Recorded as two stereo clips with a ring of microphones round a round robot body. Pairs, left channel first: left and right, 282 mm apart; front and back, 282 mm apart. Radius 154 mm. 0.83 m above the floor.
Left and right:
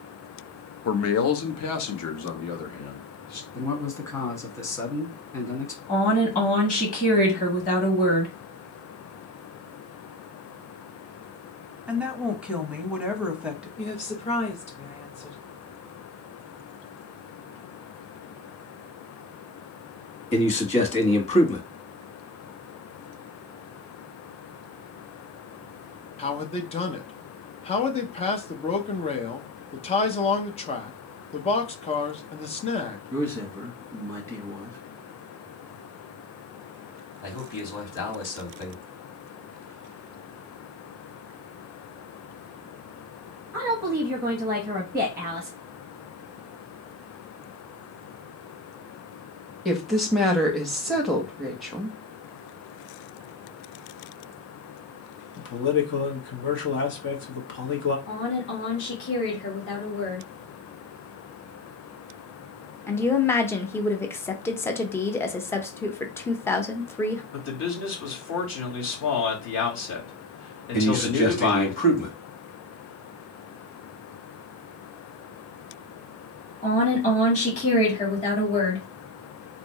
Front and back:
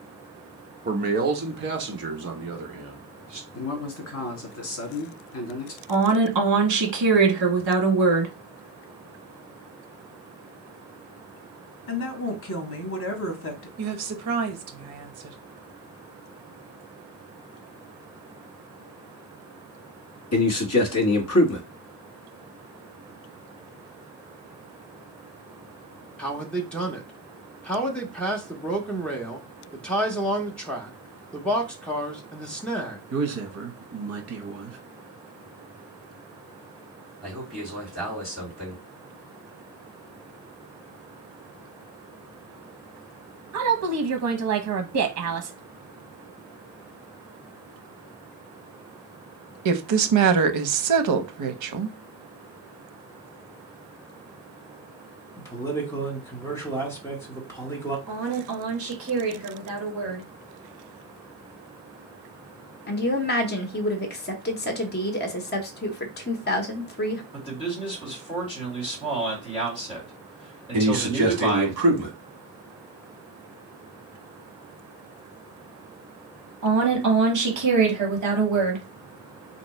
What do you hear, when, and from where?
0.8 s a man speaking: 120° left, 0.6 m; by 3.4 s 130° left, 1.8 m
3.5 s a man speaking: 15° left, 1.4 m
5.9 s a woman speaking: 155° left, 1.6 m
11.9 s a woman speaking: 5° right, 1.0 m
13.8 s a woman speaking: 155° left, 0.9 m
20.3 s a man speaking: 25° left, 1.7 m
26.2 s a man speaking: 80° left, 0.7 m
33.1 s a man speaking: 170° left, 1.3 m
37.2 s a man speaking: 90° left, 2.5 m
43.5 s a woman speaking: 170° right, 0.7 m
49.6 s a woman speaking: straight behind, 0.7 m
55.4 s a man speaking: 75° left, 1.1 m
58.1 s a woman speaking: 140° left, 1.2 m
62.9 s a woman speaking: 15° left, 0.8 m
67.3 s a man speaking: 70° left, 2 m
70.7 s a man speaking: 150° left, 1.7 m
76.6 s a woman speaking: 155° left, 2 m